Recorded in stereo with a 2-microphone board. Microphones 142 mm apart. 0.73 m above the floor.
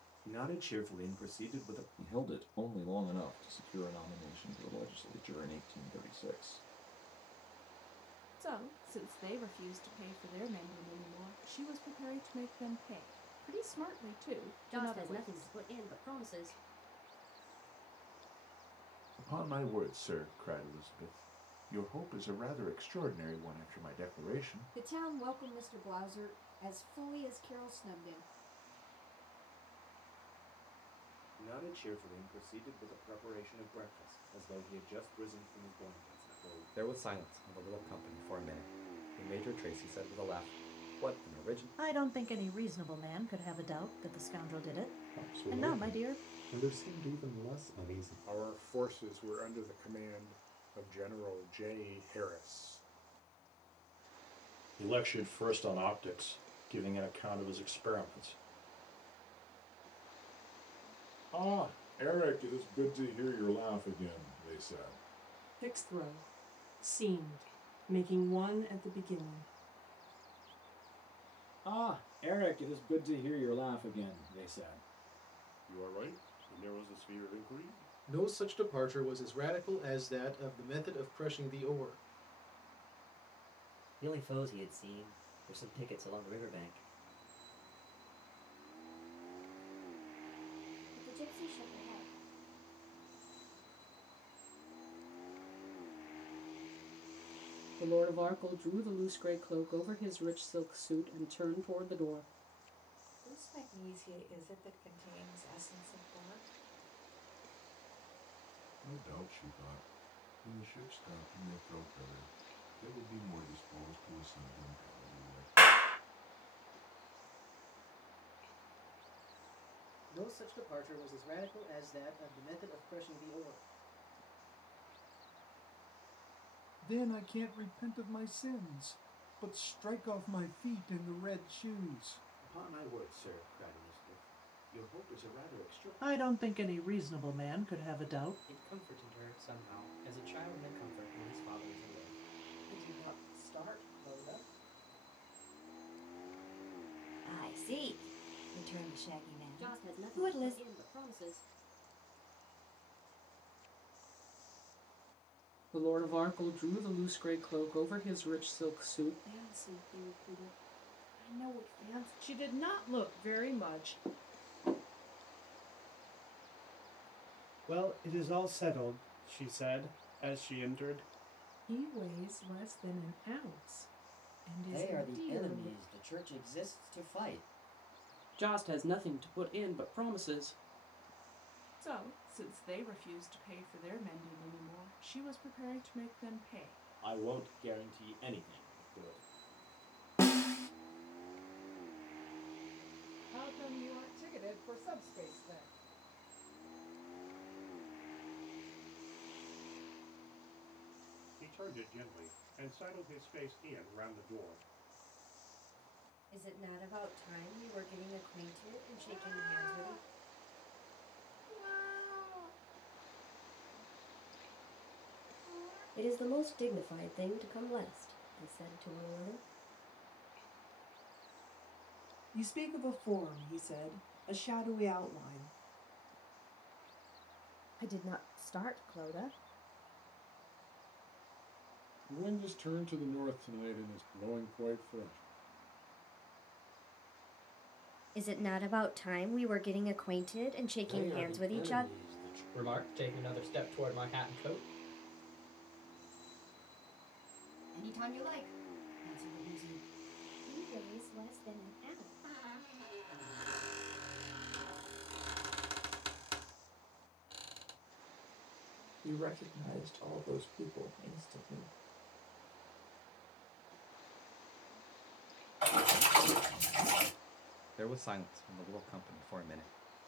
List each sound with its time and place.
0.2 s a man speaking: 25° left (ahead or behind), 1.3 m
2.0 s a man speaking: 40° left (ahead or behind), 0.7 m
8.4 s a woman speaking: 25° right (ahead or behind), 0.6 m
14.7 s a woman speaking: 5° left (ahead or behind), 1.0 m
19.2 s a man speaking: 25° right (ahead or behind), 1.1 m
24.8 s a woman speaking: 40° right (ahead or behind), 1.4 m
31.4 s a man speaking: 25° left (ahead or behind), 1.4 m
36.8 s a man speaking: 15° right (ahead or behind), 0.8 m
41.8 s a woman speaking: 20° right (ahead or behind), 0.7 m
45.2 s a man speaking: 65° right (ahead or behind), 2.5 m
48.3 s a man speaking: 25° right (ahead or behind), 0.9 m
54.8 s a man speaking: 70° right (ahead or behind), 1.5 m
61.3 s a man speaking: 35° left (ahead or behind), 1.2 m
65.6 s a woman speaking: 60° right (ahead or behind), 1.5 m
71.7 s a man speaking: 45° left (ahead or behind), 0.9 m
75.7 s a man speaking: 55° left (ahead or behind), 0.9 m
78.1 s a man speaking: centre (ahead or behind), 1.4 m
84.0 s a man speaking: 45° right (ahead or behind), 2 m
91.0 s a woman speaking: 60° right (ahead or behind), 2.5 m
97.8 s a woman speaking: 55° right (ahead or behind), 0.7 m
103.2 s a woman speaking: 25° left (ahead or behind), 1.6 m
108.8 s a man speaking: 55° right (ahead or behind), 3 m
115.6 s a clap: 15° right (ahead or behind), 0.9 m
120.1 s a man speaking: 25° left (ahead or behind), 1.4 m
126.8 s a man speaking: 35° left (ahead or behind), 0.8 m
132.4 s a man speaking: 50° right (ahead or behind), 2.5 m
136.0 s a woman speaking: 5° right (ahead or behind), 0.7 m
138.5 s a man speaking: 70° right (ahead or behind), 2.5 m
142.7 s a woman speaking: 70° right (ahead or behind), 2.5 m
147.2 s a woman speaking: 45° left (ahead or behind), 1.3 m
149.6 s a woman speaking: 40° right (ahead or behind), 1.5 m
155.7 s a woman speaking: 15° left (ahead or behind), 1.2 m
159.2 s a woman speaking: 55° right (ahead or behind), 2.0 m
162.2 s a woman speaking: 60° left (ahead or behind), 0.9 m
164.1 s dishes clattering: 5° right (ahead or behind), 0.8 m
167.7 s a man speaking: 65° right (ahead or behind), 1.6 m
171.7 s a woman speaking: 40° right (ahead or behind), 1.5 m
174.7 s a man speaking: 65° left (ahead or behind), 1.1 m
178.4 s a woman speaking: 45° right (ahead or behind), 1.1 m
181.8 s a woman speaking: 5° right (ahead or behind), 1.4 m
187.0 s a man speaking: 40° right (ahead or behind), 1.3 m
190.2 s a snare drum: 20° left (ahead or behind), 0.6 m
193.3 s a woman speaking: 30° right (ahead or behind), 1.4 m
201.4 s a man speaking: 65° right (ahead or behind), 1.3 m
206.3 s a woman speaking: 60° right (ahead or behind), 2.5 m
209.0 s a cat meowing: 35° right (ahead or behind), 0.8 m
216.0 s a woman speaking: 45° left (ahead or behind), 1.3 m
222.3 s a woman speaking: 60° left (ahead or behind), 1.1 m
227.8 s a woman speaking: 30° left (ahead or behind), 0.6 m
232.1 s a man speaking: 50° right (ahead or behind), 1.0 m
238.2 s a woman speaking: 5° left (ahead or behind), 0.6 m
240.9 s a man speaking: 30° right (ahead or behind), 1.5 m
242.5 s a man speaking: 70° right (ahead or behind), 2.5 m
247.7 s a woman speaking: 55° right (ahead or behind), 3 m
250.5 s a woman speaking: 45° right (ahead or behind), 1.5 m
252.2 s a squeak: 40° right (ahead or behind), 0.7 m
259.0 s a woman speaking: 60° right (ahead or behind), 1.8 m
265.6 s a splash: 55° right (ahead or behind), 3 m
267.8 s a man speaking: 5° right (ahead or behind), 0.6 m